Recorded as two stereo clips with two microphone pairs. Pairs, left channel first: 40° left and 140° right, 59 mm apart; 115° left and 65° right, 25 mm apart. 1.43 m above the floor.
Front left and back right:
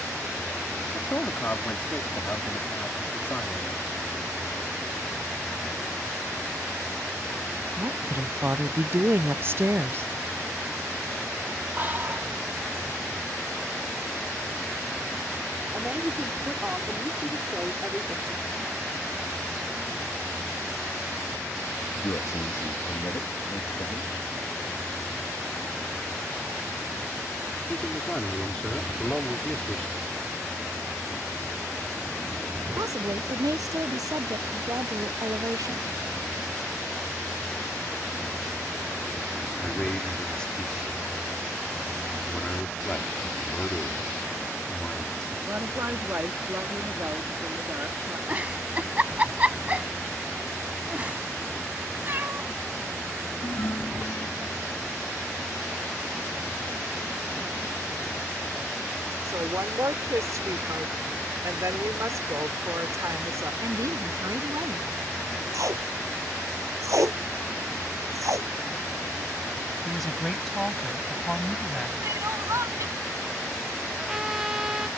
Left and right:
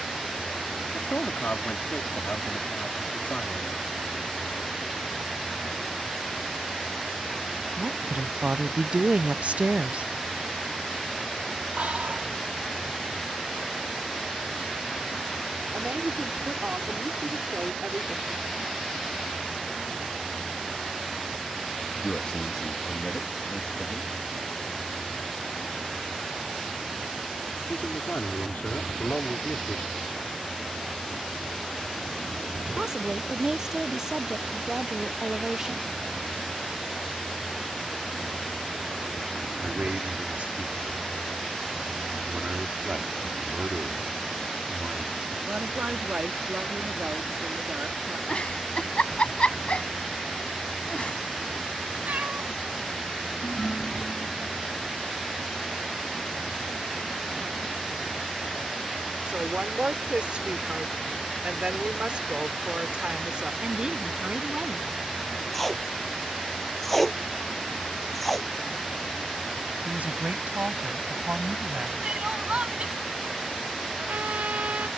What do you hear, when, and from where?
0.9 s a man speaking: 100° left
7.8 s a woman speaking: 95° right
11.8 s whispering: 85° right
15.7 s a woman speaking: 70° right
22.0 s a man speaking: 55° left
27.7 s a man speaking: 115° left
32.7 s a woman speaking: 135° right
39.6 s a man speaking: 35° right
45.5 s a woman speaking: 90° right
48.3 s a giggle: 155° left
52.0 s a cat meowing: 85° right
53.4 s a ringtone: 50° left
59.3 s a woman speaking: 115° right
63.6 s a woman speaking: 120° right
65.5 s tape being pulled: 160° right
69.8 s a woman speaking: 45° right
72.0 s crying: 110° right
74.0 s a trumpet: 60° right